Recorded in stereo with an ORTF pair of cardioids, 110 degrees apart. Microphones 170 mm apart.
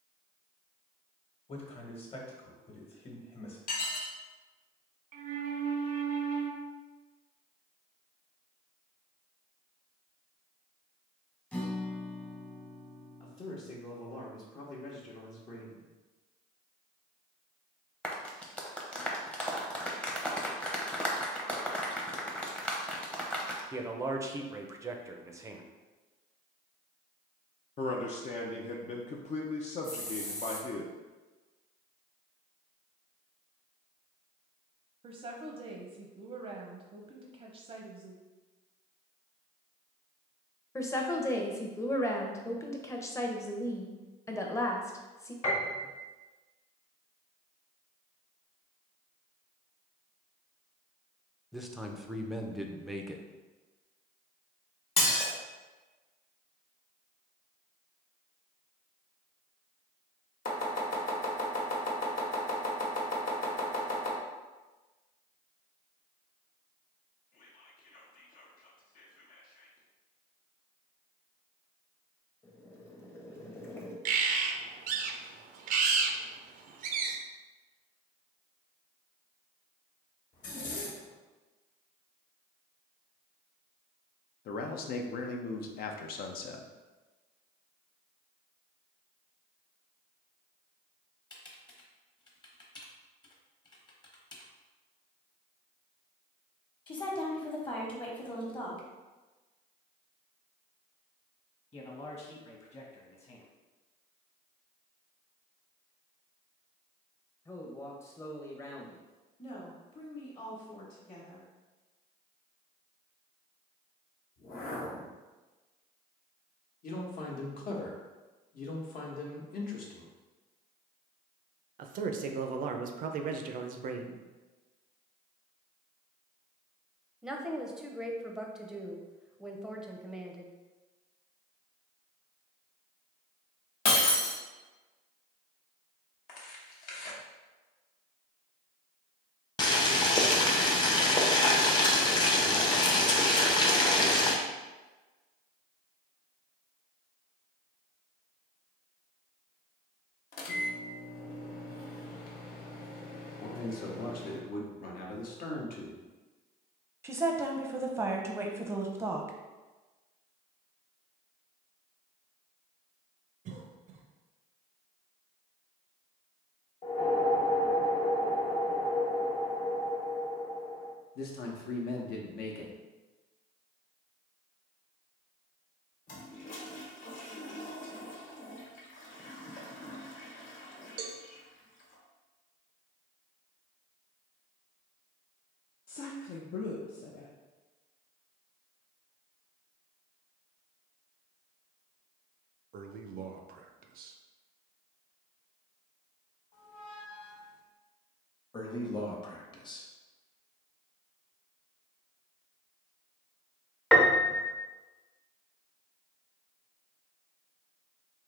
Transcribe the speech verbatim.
What kind of spectacle would it him, him as? A third signal of alarm was promptly registered on his brain. He had a large heat ray projector in his hand. Her understanding had been completely subjugated by his. For several days, he flew around, hoping to catch sight of Zoo. For several days, he flew around, hoping to catch sight of Zelene, and at last, see. This time, three men didn't make it. The rattlesnake rarely moves after sunset. She sat down before the fire to wait for the little dog. He had a large heat ray projector in his hand. Toad walked slowly round it. No, bring me all four together. You don't find them clever. You don't find them interesting. A third signal of alarm was probably registered on his brain. Nothing was too great for Buck to do when Thornton commanded. So much that it would run out of the stern tube. She sat down before the fire to wait for the little dog. This time, three men didn't make it. Sacre bleu, said I. Early law practice. Early law practice.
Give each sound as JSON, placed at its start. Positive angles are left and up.
{"t": 1.5, "sound": "a man speaking", "azimuth_deg": 35, "distance_m": 1.2}
{"t": 3.7, "sound": "dishes clattering", "azimuth_deg": 60, "distance_m": 0.8}
{"t": 5.1, "sound": "a flute", "azimuth_deg": -55, "distance_m": 0.6}
{"t": 11.5, "sound": "a guitar", "azimuth_deg": 10, "distance_m": 0.9}
{"t": 13.2, "sound": "a man speaking", "azimuth_deg": 40, "distance_m": 0.9}
{"t": 18.0, "sound": "a clap", "azimuth_deg": 5, "distance_m": 0.7}
{"t": 23.7, "sound": "a man speaking", "azimuth_deg": -20, "distance_m": 0.5}
{"t": 27.8, "sound": "a man speaking", "azimuth_deg": 40, "distance_m": 0.5}
{"t": 29.8, "sound": "a hiss", "azimuth_deg": 20, "distance_m": 1.0}
{"t": 35.0, "sound": "a woman speaking", "azimuth_deg": -35, "distance_m": 0.7}
{"t": 40.8, "sound": "a woman speaking", "azimuth_deg": 15, "distance_m": 0.8}
{"t": 45.4, "sound": "a piano", "azimuth_deg": 45, "distance_m": 1.4}
{"t": 51.5, "sound": "a man speaking", "azimuth_deg": 0, "distance_m": 0.5}
{"t": 55.0, "sound": "dishes clattering", "azimuth_deg": 40, "distance_m": 1.0}
{"t": 60.5, "sound": "chopping", "azimuth_deg": 60, "distance_m": 1.2}
{"t": 67.3, "sound": "whispering", "azimuth_deg": 55, "distance_m": 0.8}
{"t": 72.4, "sound": "boiling", "azimuth_deg": 15, "distance_m": 0.8}
{"t": 74.0, "sound": "a bird", "azimuth_deg": -55, "distance_m": 0.5}
{"t": 80.3, "sound": "a zipper", "azimuth_deg": 50, "distance_m": 1.3}
{"t": 84.5, "sound": "a man speaking", "azimuth_deg": 65, "distance_m": 0.6}
{"t": 91.3, "sound": "typing on a keyboard", "azimuth_deg": 25, "distance_m": 1.0}
{"t": 96.9, "sound": "a woman speaking", "azimuth_deg": 30, "distance_m": 1.1}
{"t": 101.7, "sound": "a man speaking", "azimuth_deg": 40, "distance_m": 1.4}
{"t": 107.5, "sound": "a man speaking", "azimuth_deg": 15, "distance_m": 0.8}
{"t": 109.4, "sound": "a woman speaking", "azimuth_deg": 30, "distance_m": 1.2}
{"t": 114.4, "sound": "a whoosh", "azimuth_deg": 60, "distance_m": 1.1}
{"t": 116.8, "sound": "a man speaking", "azimuth_deg": 60, "distance_m": 1.1}
{"t": 121.8, "sound": "a man speaking", "azimuth_deg": -55, "distance_m": 0.6}
{"t": 127.2, "sound": "a woman speaking", "azimuth_deg": -5, "distance_m": 0.7}
{"t": 133.8, "sound": "breaking glass", "azimuth_deg": 65, "distance_m": 1.4}
{"t": 136.3, "sound": "tearing paper", "azimuth_deg": 65, "distance_m": 1.1}
{"t": 139.6, "sound": "boiling", "azimuth_deg": 25, "distance_m": 0.7}
{"t": 150.3, "sound": "a microwave", "azimuth_deg": 60, "distance_m": 0.8}
{"t": 153.4, "sound": "a man speaking", "azimuth_deg": 60, "distance_m": 0.9}
{"t": 157.0, "sound": "a woman speaking", "azimuth_deg": -15, "distance_m": 0.7}
{"t": 163.4, "sound": "a cough", "azimuth_deg": -50, "distance_m": 0.6}
{"t": 166.8, "sound": "a whoosh", "azimuth_deg": 45, "distance_m": 0.8}
{"t": 171.2, "sound": "a man speaking", "azimuth_deg": 70, "distance_m": 0.9}
{"t": 176.1, "sound": "a toilet flushing", "azimuth_deg": 50, "distance_m": 1.2}
{"t": 181.0, "sound": "a cowbell", "azimuth_deg": -60, "distance_m": 0.6}
{"t": 185.9, "sound": "a woman speaking", "azimuth_deg": 60, "distance_m": 0.6}
{"t": 192.7, "sound": "a man speaking", "azimuth_deg": -60, "distance_m": 0.6}
{"t": 196.5, "sound": "a squeak", "azimuth_deg": 40, "distance_m": 1.1}
{"t": 198.5, "sound": "a man speaking", "azimuth_deg": 25, "distance_m": 0.9}
{"t": 203.9, "sound": "a piano", "azimuth_deg": 5, "distance_m": 0.6}